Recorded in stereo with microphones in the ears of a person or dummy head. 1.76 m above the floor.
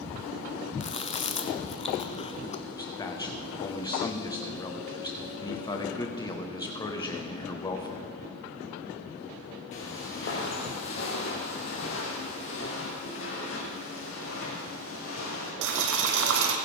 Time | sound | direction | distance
0.8 | chewing | 35° left (ahead or behind) | 0.5 m
2.7 | a man speaking | 25° left (ahead or behind) | 1.3 m
9.7 | footsteps | 50° left (ahead or behind) | 2.5 m
15.6 | boiling | 65° right (ahead or behind) | 1.2 m